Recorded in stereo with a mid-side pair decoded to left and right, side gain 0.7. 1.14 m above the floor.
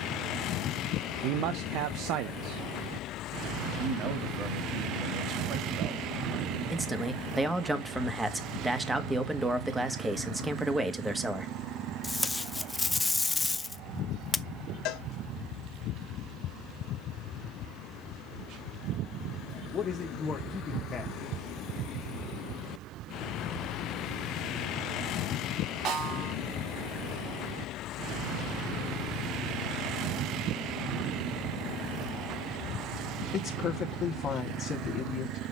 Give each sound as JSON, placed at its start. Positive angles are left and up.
{"t": 1.2, "sound": "a man speaking", "azimuth_deg": -60, "distance_m": 0.7}
{"t": 3.8, "sound": "a man speaking", "azimuth_deg": -50, "distance_m": 2.5}
{"t": 6.7, "sound": "a man speaking", "azimuth_deg": -10, "distance_m": 1.4}
{"t": 12.0, "sound": "tape being pulled", "azimuth_deg": 15, "distance_m": 0.5}
{"t": 14.8, "sound": "a cowbell", "azimuth_deg": 60, "distance_m": 1.0}
{"t": 19.7, "sound": "a man speaking", "azimuth_deg": 35, "distance_m": 1.2}
{"t": 25.9, "sound": "a snare drum", "azimuth_deg": -55, "distance_m": 2.5}
{"t": 33.3, "sound": "a woman speaking", "azimuth_deg": 40, "distance_m": 1.5}